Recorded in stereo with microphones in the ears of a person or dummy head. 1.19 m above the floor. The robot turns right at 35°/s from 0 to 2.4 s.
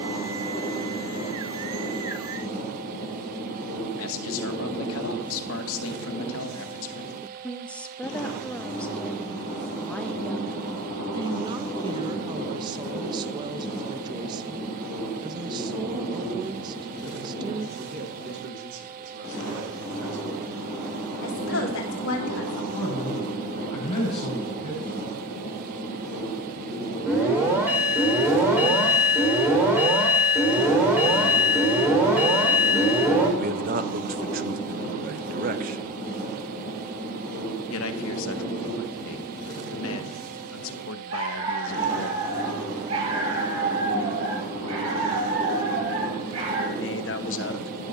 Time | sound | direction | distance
4.0 | a man speaking | 75° left (ahead or behind) | 1.5 m
7.2 | a woman speaking | centre (ahead or behind) | 0.7 m
11.1 | a woman speaking | 25° right (ahead or behind) | 0.9 m
17.8 | a man speaking | 70° right (ahead or behind) | 9 m
21.2 | a woman speaking | 75° left (ahead or behind) | 2 m
22.7 | a man speaking | 30° left (ahead or behind) | 6.5 m
27.1 | an alarm | 10° right (ahead or behind) | 3 m
33.4 | a man speaking | 45° right (ahead or behind) | 0.8 m
37.7 | a man speaking | 80° left | 1.0 m
41.1 | a dog barking | 85° right | 7 m
46.8 | a man speaking | 55° left (ahead or behind) | 0.9 m